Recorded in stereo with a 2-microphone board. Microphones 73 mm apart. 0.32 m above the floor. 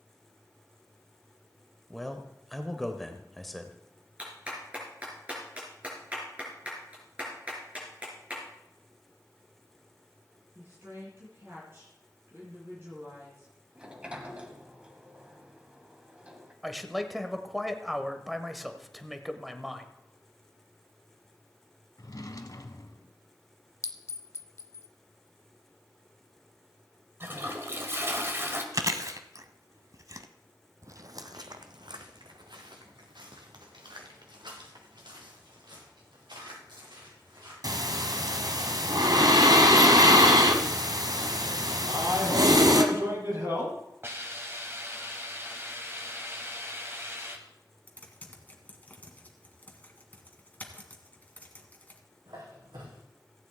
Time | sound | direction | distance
1.9 | a man speaking | 5° left (ahead or behind) | 0.9 m
4.2 | a clap | 20° right (ahead or behind) | 4.5 m
10.6 | a woman speaking | 35° right (ahead or behind) | 3.5 m
13.8 | a sliding door | 15° right (ahead or behind) | 1.5 m
16.6 | a man speaking | centre (ahead or behind) | 1.0 m
22.0 | a drawer | 55° left (ahead or behind) | 0.9 m
23.8 | a clink | 45° left (ahead or behind) | 0.6 m
27.2 | a toilet flushing | 35° right (ahead or behind) | 1.5 m
28.7 | chewing | 55° right (ahead or behind) | 0.8 m
30.8 | footsteps | 45° right (ahead or behind) | 0.6 m
37.6 | breathing | 65° right (ahead or behind) | 1.3 m
41.8 | a man speaking | 55° right (ahead or behind) | 7 m
44.0 | a hiss | 35° right (ahead or behind) | 1.5 m
47.9 | typing on a keyboard | 25° left (ahead or behind) | 1.8 m
52.3 | a squeak | 85° right | 5 m